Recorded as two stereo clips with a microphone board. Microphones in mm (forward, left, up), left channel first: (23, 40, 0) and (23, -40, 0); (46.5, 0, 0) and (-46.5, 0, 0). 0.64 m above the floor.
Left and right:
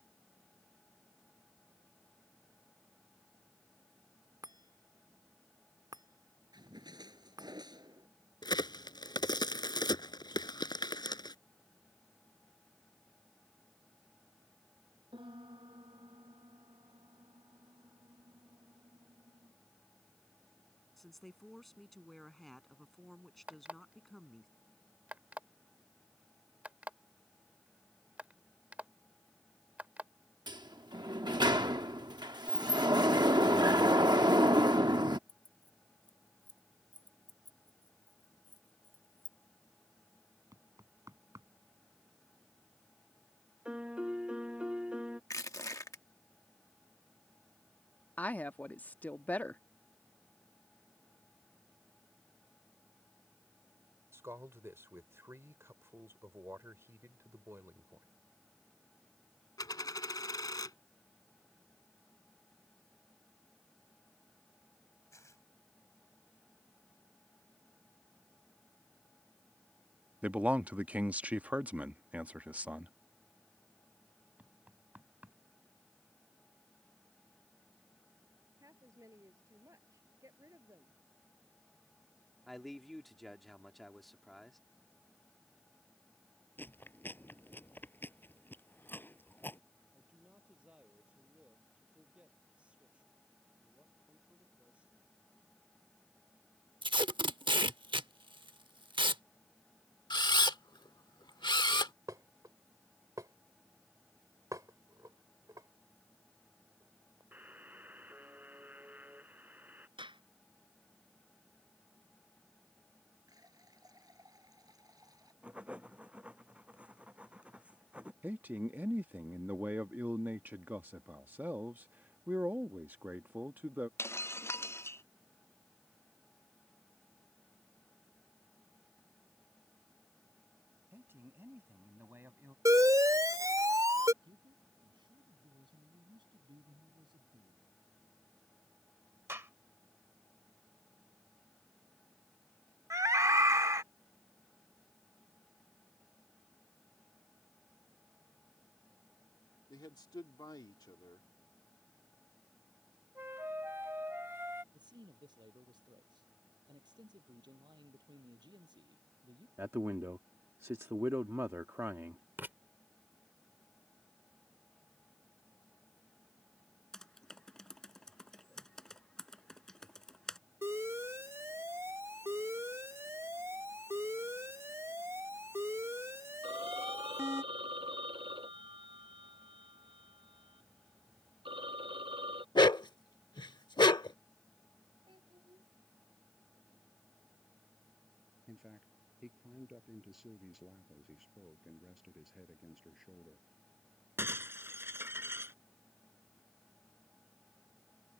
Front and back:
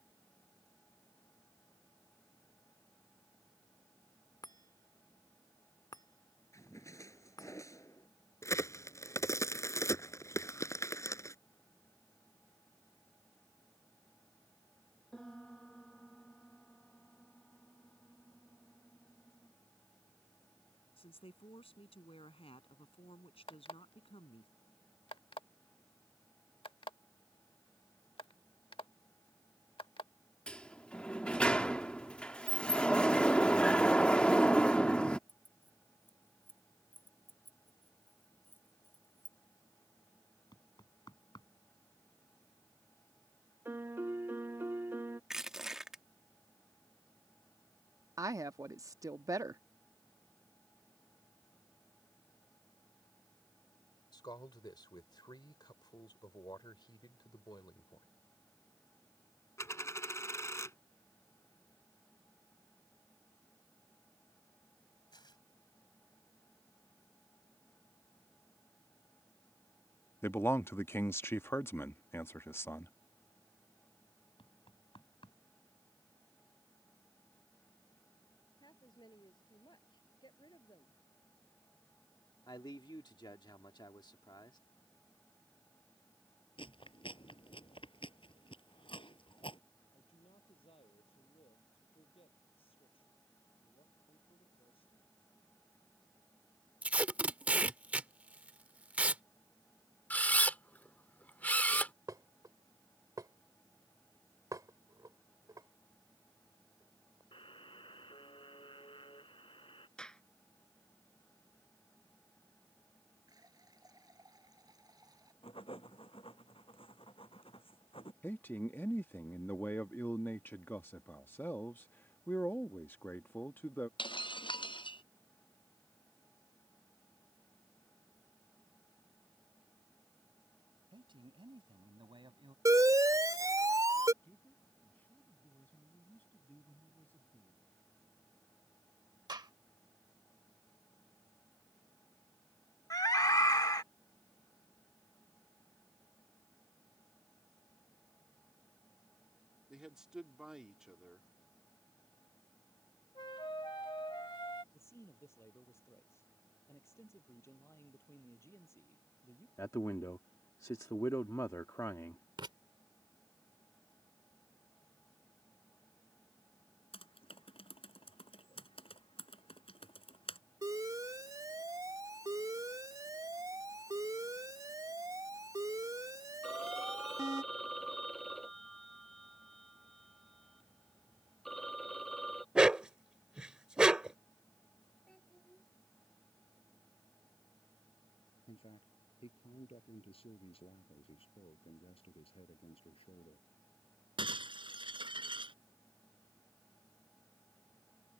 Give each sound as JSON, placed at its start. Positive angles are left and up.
{"t": 4.4, "sound": "a chime", "azimuth_deg": -45}
{"t": 6.5, "sound": "a splash", "azimuth_deg": -55}
{"t": 8.4, "sound": "a crack", "azimuth_deg": 60}
{"t": 15.1, "sound": "a piano", "azimuth_deg": -85}
{"t": 21.0, "sound": "a woman speaking", "azimuth_deg": 0}
{"t": 23.5, "sound": "an alarm clock", "azimuth_deg": -20}
{"t": 30.5, "sound": "a sliding door", "azimuth_deg": -80}
{"t": 35.3, "sound": "keys jangling", "azimuth_deg": 70}
{"t": 40.5, "sound": "knocking", "azimuth_deg": -40}
{"t": 43.6, "sound": "a piano", "azimuth_deg": -155}
{"t": 45.3, "sound": "crushing", "azimuth_deg": 100}
{"t": 48.2, "sound": "a woman speaking", "azimuth_deg": 150}
{"t": 54.1, "sound": "a man speaking", "azimuth_deg": -35}
{"t": 59.6, "sound": "a dropped coin", "azimuth_deg": 55}
{"t": 65.1, "sound": "tearing paper", "azimuth_deg": 40}
{"t": 70.2, "sound": "a man speaking", "azimuth_deg": -35}
{"t": 74.4, "sound": "knocking", "azimuth_deg": -20}
{"t": 78.6, "sound": "a woman speaking", "azimuth_deg": -40}
{"t": 82.5, "sound": "a man speaking", "azimuth_deg": 0}
{"t": 86.6, "sound": "chewing", "azimuth_deg": 25}
{"t": 89.9, "sound": "a man speaking", "azimuth_deg": -15}
{"t": 96.8, "sound": "tape being pulled", "azimuth_deg": -105}
{"t": 100.1, "sound": "a camera shutter", "azimuth_deg": 70}
{"t": 102.1, "sound": "dishes clattering", "azimuth_deg": -135}
{"t": 107.3, "sound": "a buzzer", "azimuth_deg": -20}
{"t": 110.0, "sound": "a gunshot", "azimuth_deg": -80}
{"t": 113.3, "sound": "a running tap", "azimuth_deg": -135}
{"t": 115.4, "sound": "writing", "azimuth_deg": -15}
{"t": 118.2, "sound": "a man speaking", "azimuth_deg": -45}
{"t": 124.0, "sound": "breaking glass", "azimuth_deg": 30}
{"t": 130.9, "sound": "a man speaking", "azimuth_deg": -150}
{"t": 132.7, "sound": "an alarm", "azimuth_deg": -130}
{"t": 134.2, "sound": "a man speaking", "azimuth_deg": -70}
{"t": 139.3, "sound": "a gunshot", "azimuth_deg": -145}
{"t": 142.9, "sound": "a scream", "azimuth_deg": -45}
{"t": 149.7, "sound": "a man speaking", "azimuth_deg": 100}
{"t": 153.2, "sound": "a flute", "azimuth_deg": -30}
{"t": 154.7, "sound": "a man speaking", "azimuth_deg": -60}
{"t": 159.6, "sound": "a man speaking", "azimuth_deg": -45}
{"t": 162.4, "sound": "writing", "azimuth_deg": -155}
{"t": 166.9, "sound": "typing on a keyboard", "azimuth_deg": 5}
{"t": 170.6, "sound": "an alarm", "azimuth_deg": -140}
{"t": 176.4, "sound": "a phone ringing", "azimuth_deg": -85}
{"t": 182.6, "sound": "a dog barking", "azimuth_deg": 100}
{"t": 185.1, "sound": "a child speaking", "azimuth_deg": -80}
{"t": 188.5, "sound": "a man speaking", "azimuth_deg": -5}
{"t": 194.2, "sound": "breaking glass", "azimuth_deg": -150}